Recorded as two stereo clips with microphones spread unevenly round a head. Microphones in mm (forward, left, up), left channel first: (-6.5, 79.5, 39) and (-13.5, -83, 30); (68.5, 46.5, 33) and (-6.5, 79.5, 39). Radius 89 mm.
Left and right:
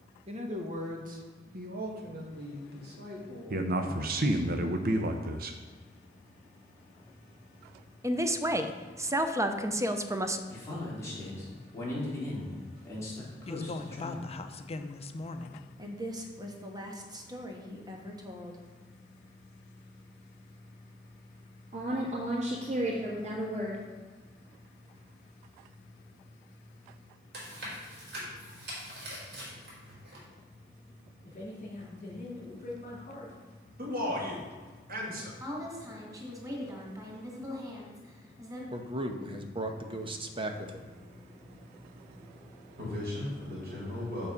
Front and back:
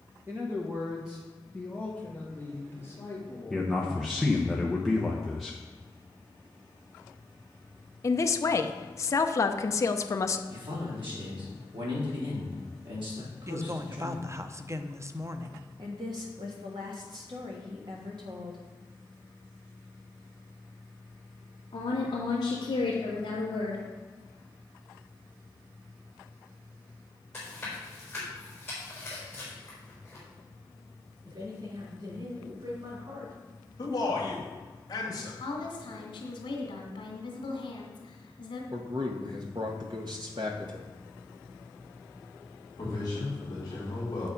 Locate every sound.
0.3 s a man speaking: 135° right, 1.3 m; by 4.5 s 80° right, 3 m
3.5 s a man speaking: 115° right, 0.7 m
8.0 s a man speaking: 35° right, 0.6 m
10.5 s a man speaking: 160° left, 3.5 m
13.5 s a woman speaking: 120° left, 0.8 m
15.8 s a woman speaking: 155° right, 1.5 m
21.7 s a woman speaking: 45° right, 1.8 m
27.3 s chewing: 105° right, 4.5 m
31.2 s a man speaking: 130° left, 3.5 m
33.8 s a man speaking: 65° right, 2.5 m
35.4 s a woman speaking: 20° right, 2.5 m
38.7 s a man speaking: 150° right, 0.9 m
42.8 s a man speaking: 75° right, 2.5 m